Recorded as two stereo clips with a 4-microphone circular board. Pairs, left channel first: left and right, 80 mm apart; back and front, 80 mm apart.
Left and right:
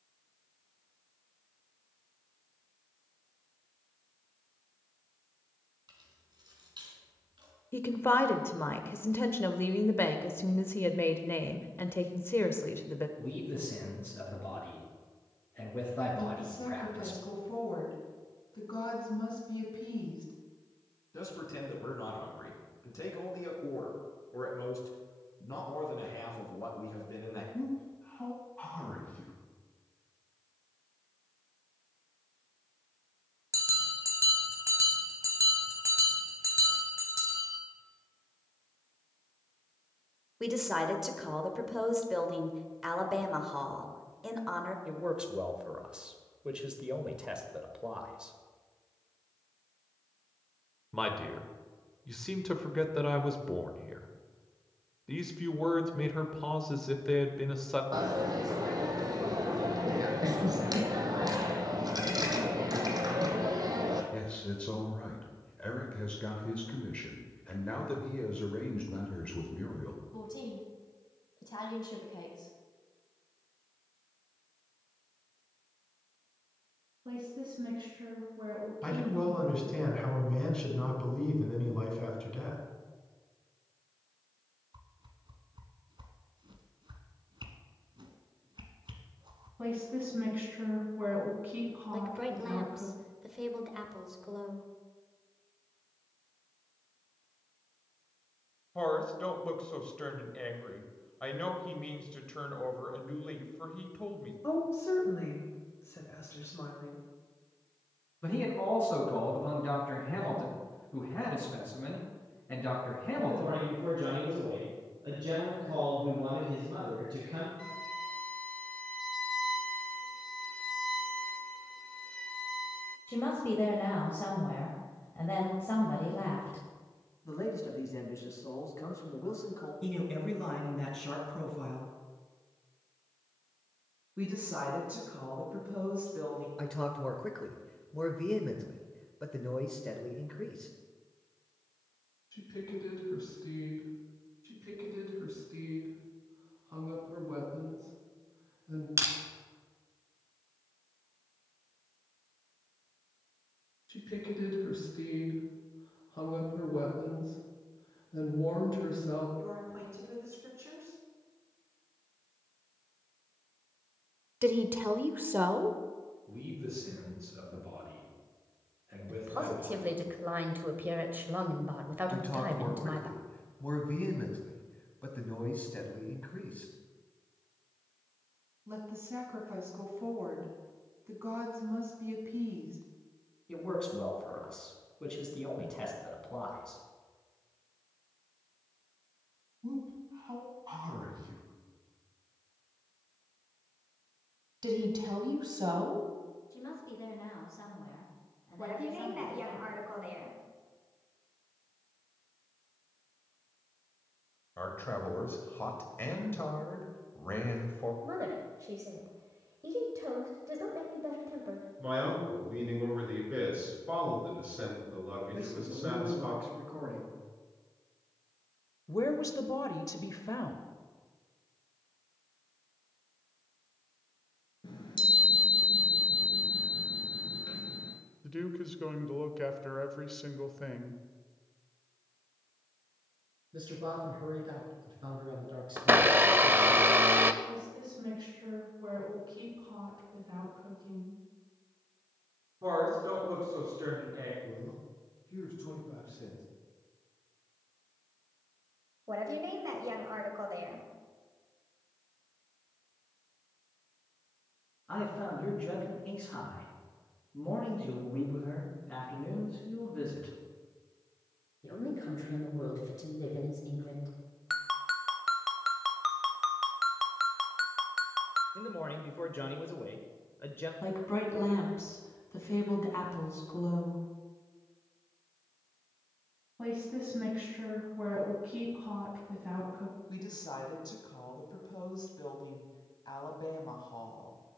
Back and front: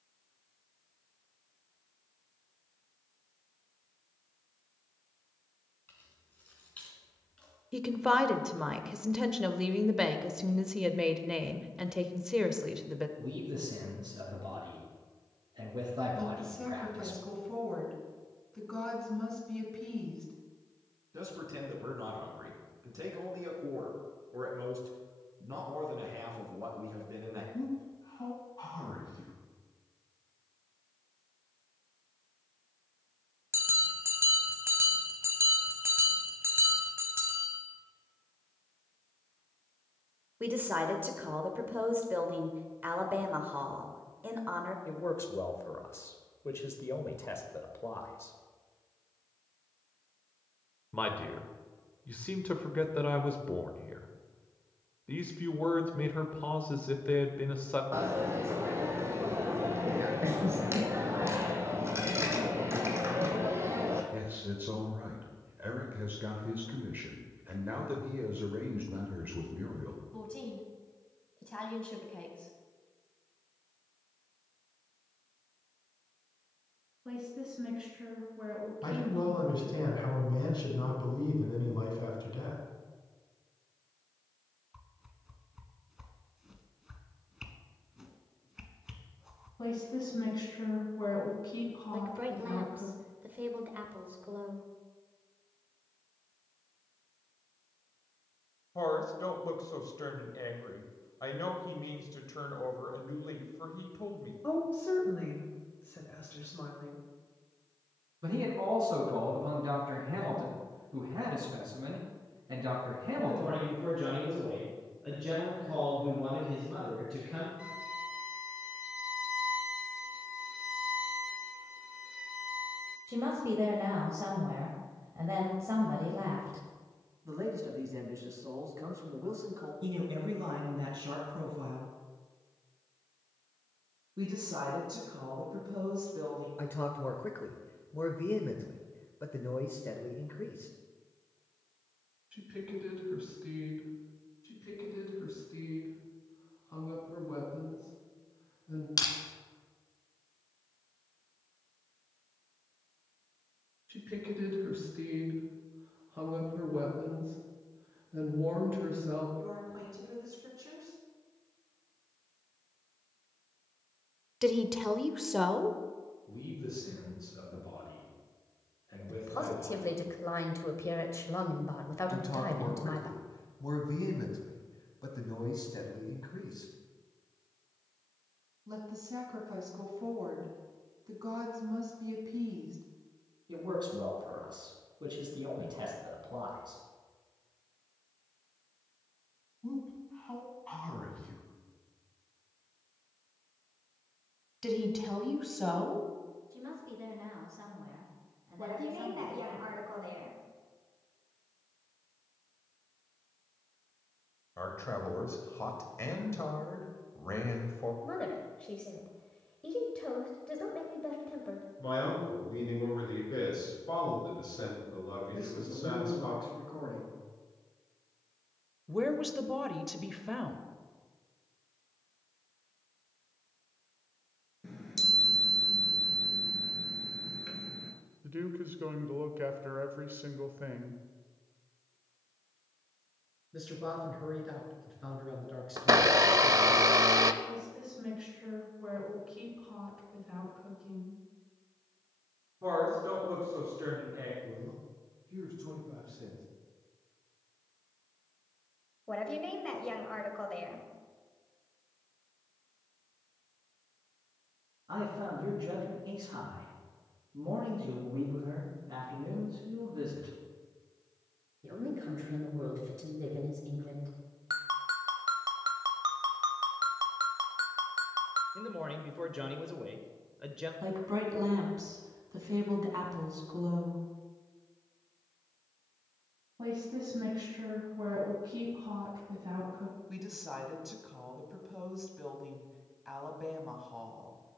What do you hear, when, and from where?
5.9 s keys jangling: 115° right, 2.5 m; by 7.5 s 100° right, 3.5 m
7.7 s a woman speaking: 75° left, 0.9 m
13.2 s a man speaking: 30° left, 5 m
16.1 s a woman speaking: 95° left, 4 m
21.1 s a man speaking: 45° left, 4 m
27.5 s a man speaking: 165° left, 2.5 m
33.5 s a bell: 55° right, 2.0 m
40.4 s a woman speaking: 10° right, 1.2 m
44.9 s a man speaking: 160° right, 1.3 m
50.9 s a man speaking: 165° left, 0.9 m
57.9 s a dropped coin: 55° right, 1.4 m
64.1 s a man speaking: 30° left, 1.4 m
70.1 s a woman speaking: 105° left, 2.5 m
77.0 s a woman speaking: 80° right, 4.5 m
78.8 s a man speaking: 170° left, 3 m
84.7 s a whoosh: 85° right, 1.1 m
89.6 s a woman speaking: 155° right, 4 m
91.9 s a woman speaking: 15° right, 1.3 m
98.8 s a woman speaking: 165° left, 1.5 m
104.4 s a woman speaking: 130° left, 1.7 m
108.2 s a man speaking: 30° left, 5.5 m
113.2 s a man speaking: 90° right, 4.5 m
117.6 s a violin: 40° left, 1.4 m
123.1 s a woman speaking: 40° left, 1.8 m
127.2 s a man speaking: 45° left, 2.5 m
129.8 s a man speaking: 5° left, 6 m
134.2 s a woman speaking: 15° right, 3.5 m
136.6 s a man speaking: 165° left, 0.9 m
142.3 s a woman speaking: 75° left, 3 m
144.4 s a woman speaking: 135° right, 4 m
149.0 s crushing: 145° right, 1.6 m
153.9 s a woman speaking: 60° left, 4.5 m
159.4 s a woman speaking: 35° right, 4 m
164.4 s a woman speaking: 80° right, 0.9 m
166.3 s a man speaking: 140° right, 5 m
169.1 s a woman speaking: 145° right, 1.3 m
172.1 s a man speaking: 160° left, 1.9 m
178.7 s a woman speaking: 30° right, 3 m
183.5 s a man speaking: 10° left, 3.5 m
189.6 s a man speaking: 105° right, 3 m
194.6 s a woman speaking: 90° right, 1.9 m
196.5 s a woman speaking: 45° left, 5 m
198.6 s a woman speaking: 20° right, 3.5 m
204.6 s a man speaking: 140° left, 1.8 m
208.0 s a woman speaking: 110° right, 1.5 m
211.8 s a man speaking: 155° right, 5 m
215.3 s a man speaking: 155° right, 4 m
218.9 s a woman speaking: 85° left, 1.1 m
224.6 s a chime: 90° left, 1.7 m
228.2 s a man speaking: 10° left, 0.9 m
233.5 s a man speaking: 90° right, 4 m
235.8 s a blender: 30° right, 0.5 m
237.4 s a woman speaking: 80° right, 5.5 m
242.6 s a woman speaking: 55° right, 4 m
244.4 s a man speaking: 30° left, 5 m
249.1 s a woman speaking: 105° right, 1.7 m
254.9 s a man speaking: 15° left, 5.5 m
261.6 s a woman speaking: 45° left, 6 m
264.5 s a ringtone: straight ahead, 1.0 m
268.6 s a man speaking: 70° left, 1.0 m
270.8 s a woman speaking: 35° left, 3 m
276.6 s a woman speaking: 5° right, 3 m
280.1 s a woman speaking: 90° left, 1.9 m